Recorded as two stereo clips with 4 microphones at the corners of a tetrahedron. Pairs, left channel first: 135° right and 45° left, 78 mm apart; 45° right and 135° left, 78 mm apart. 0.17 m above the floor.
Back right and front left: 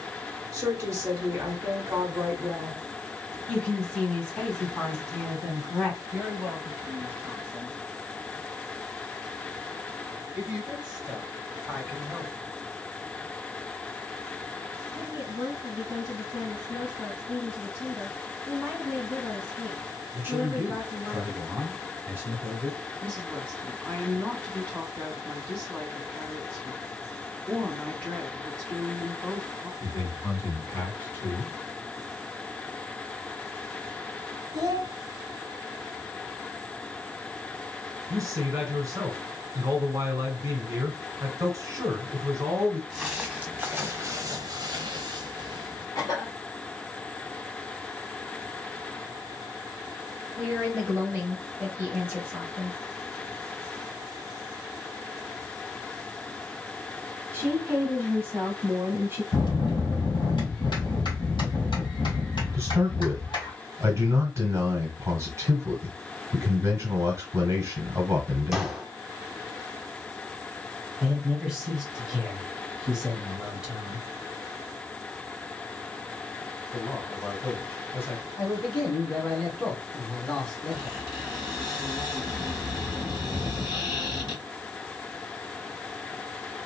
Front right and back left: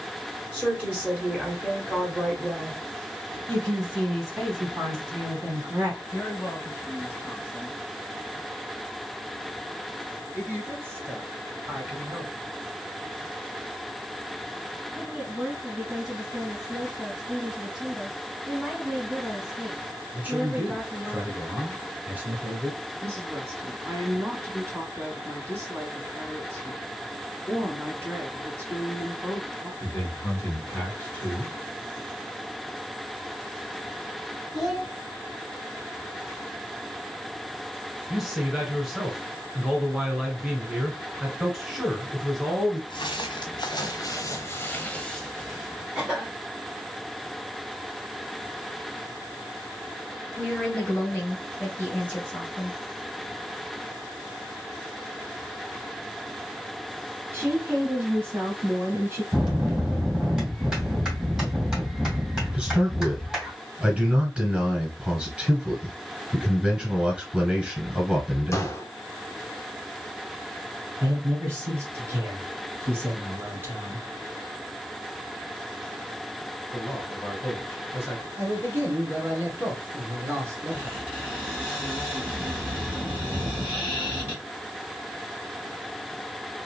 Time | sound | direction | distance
0.5 | a woman speaking | 60° left | 1.3 m
3.5 | a woman speaking | 160° left | 2 m
6.1 | a woman speaking | 5° right | 1.2 m
10.3 | a woman speaking | 110° left | 1.4 m
14.9 | a woman speaking | 145° right | 2.5 m
20.1 | a man speaking | 85° left | 1.2 m
23.0 | a woman speaking | 165° left | 2 m
29.8 | a man speaking | 95° right | 1.8 m
34.5 | a child speaking | 45° left | 1.0 m
38.1 | a man speaking | 50° left | 1.5 m
42.9 | footsteps | 40° right | 1.1 m
46.0 | a cough | 150° right | 1.9 m
50.4 | a woman speaking | 5° left | 1.3 m
57.3 | a woman speaking | 90° left | 1.3 m
59.3 | a bell | 145° right | 2 m
62.5 | a man speaking | 65° left | 1.5 m
68.5 | a gunshot | 40° right | 0.9 m
71.0 | a man speaking | 120° left | 1.5 m
76.7 | a man speaking | 90° right | 1.4 m
78.4 | a man speaking | 155° left | 1.5 m
80.7 | a squeak | 155° right | 1.9 m